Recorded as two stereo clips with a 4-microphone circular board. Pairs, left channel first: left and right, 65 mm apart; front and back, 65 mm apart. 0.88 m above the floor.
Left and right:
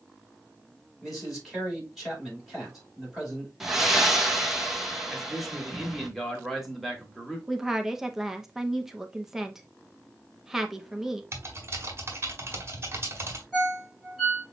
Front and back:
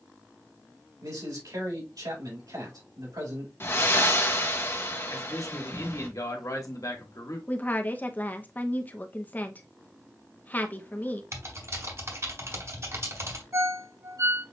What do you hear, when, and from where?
1.0 s a man speaking: straight behind, 4 m
3.6 s breathing: 10° right, 1.1 m
5.1 s a man speaking: straight ahead, 1.7 m
7.5 s a woman speaking: 15° right, 0.8 m
11.3 s typing on a keyboard: 140° right, 1.8 m
13.5 s a ringtone: 175° right, 4.5 m